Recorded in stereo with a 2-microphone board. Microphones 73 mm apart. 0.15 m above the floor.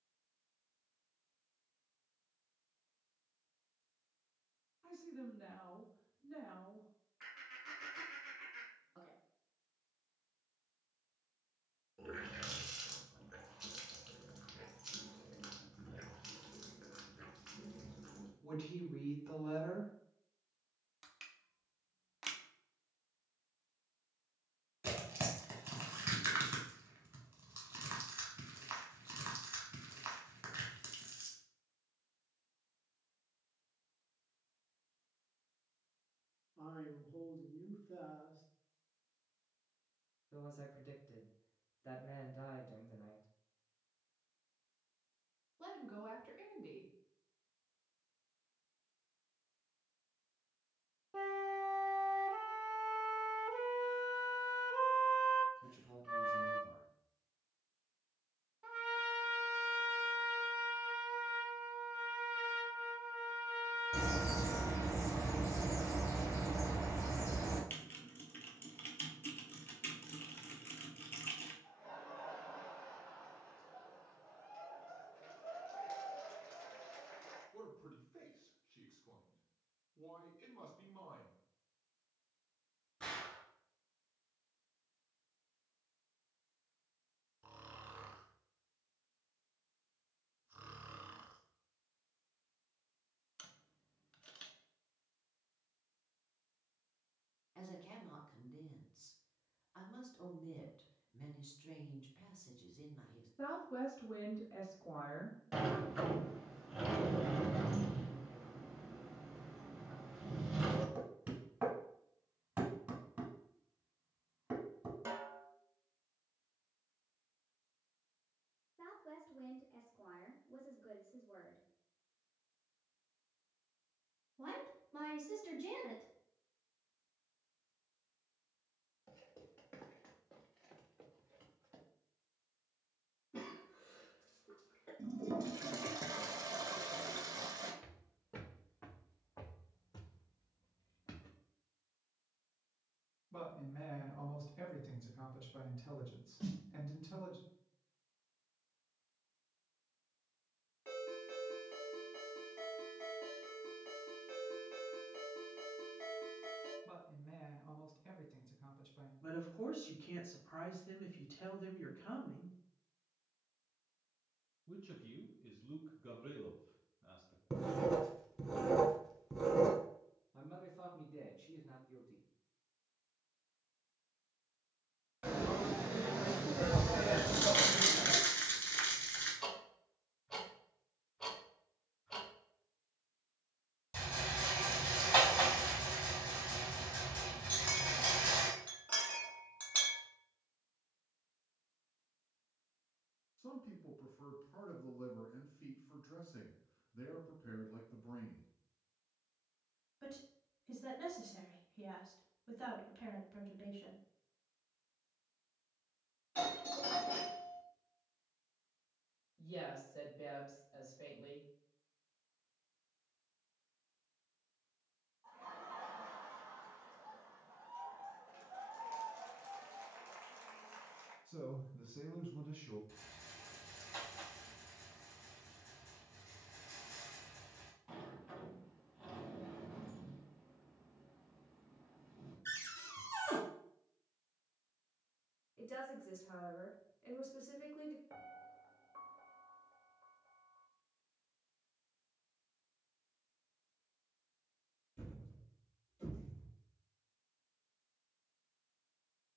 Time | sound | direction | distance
4.8 | a woman speaking | 5° right (ahead or behind) | 1.8 m
7.2 | laughter | 5° right (ahead or behind) | 1.0 m
12.0 | a running tap | 5° right (ahead or behind) | 1.1 m
18.4 | a woman speaking | 15° right (ahead or behind) | 1.7 m
21.0 | crushing | centre (ahead or behind) | 0.7 m
24.8 | tearing paper | 30° right (ahead or behind) | 1.0 m
36.6 | a man speaking | 30° left (ahead or behind) | 1.5 m
40.3 | a man speaking | 35° left (ahead or behind) | 1.4 m
45.6 | a woman speaking | 15° right (ahead or behind) | 1.2 m
51.1 | a flute | 5° right (ahead or behind) | 0.6 m
55.6 | a man speaking | 15° right (ahead or behind) | 1.3 m
58.6 | a trumpet | 15° right (ahead or behind) | 0.7 m
63.9 | a bird | 45° left (ahead or behind) | 2 m
67.7 | typing on a keyboard | 30° left (ahead or behind) | 0.6 m
71.6 | laughter | 15° left (ahead or behind) | 1.6 m
77.5 | a man speaking | 15° left (ahead or behind) | 1.4 m
83.0 | a gunshot | 15° left (ahead or behind) | 0.8 m
87.4 | snoring | 25° right (ahead or behind) | 0.5 m
93.4 | a camera shutter | 15° left (ahead or behind) | 0.6 m
97.5 | a woman speaking | 15° left (ahead or behind) | 1.2 m
103.4 | a woman speaking | 40° left (ahead or behind) | 1.4 m
105.5 | a sliding door | 5° right (ahead or behind) | 0.9 m
111.0 | knocking | 20° right (ahead or behind) | 0.9 m
115.0 | a snare drum | 35° right (ahead or behind) | 0.8 m
118.8 | a woman speaking | 35° left (ahead or behind) | 2.0 m
124.4 | a woman speaking | 15° right (ahead or behind) | 1.6 m
129.1 | footsteps | 40° left (ahead or behind) | 1.6 m
133.3 | a cough | 20° left (ahead or behind) | 1.2 m
135.0 | a toilet flushing | 55° right (ahead or behind) | 0.6 m
137.8 | footsteps | 10° left (ahead or behind) | 1.3 m
143.3 | a man speaking | 10° left (ahead or behind) | 1.7 m
146.4 | a snare drum | 5° left (ahead or behind) | 1.3 m
150.8 | a ringtone | 35° left (ahead or behind) | 2 m
156.8 | a man speaking | 5° left (ahead or behind) | 1.2 m
159.2 | a woman speaking | 30° left (ahead or behind) | 1.2 m
164.7 | a man speaking | 5° right (ahead or behind) | 1.3 m
167.5 | writing | 5° left (ahead or behind) | 0.9 m
170.3 | a man speaking | 10° right (ahead or behind) | 1.1 m
175.2 | frying | 20° right (ahead or behind) | 0.9 m
177.2 | crumpling | 25° left (ahead or behind) | 0.9 m
179.4 | ticking | 5° left (ahead or behind) | 0.7 m
183.9 | a rattle | 25° left (ahead or behind) | 2.0 m
187.5 | a clink | 25° left (ahead or behind) | 1.1 m
193.4 | a man speaking | 35° left (ahead or behind) | 1.2 m
200.0 | a woman speaking | centre (ahead or behind) | 1.5 m
206.3 | a doorbell | 25° left (ahead or behind) | 1.7 m
209.4 | a woman speaking | 45° left (ahead or behind) | 2 m
215.2 | laughter | 25° right (ahead or behind) | 1.2 m
221.2 | a man speaking | 15° right (ahead or behind) | 1.2 m
222.9 | a rattle | 40° left (ahead or behind) | 2 m
227.9 | a sliding door | centre (ahead or behind) | 1.6 m
232.4 | a cupboard door | 35° left (ahead or behind) | 0.7 m
235.6 | a woman speaking | 25° left (ahead or behind) | 1.2 m
238.1 | a piano | 45° right (ahead or behind) | 0.6 m
245.0 | a thud | 20° left (ahead or behind) | 1.3 m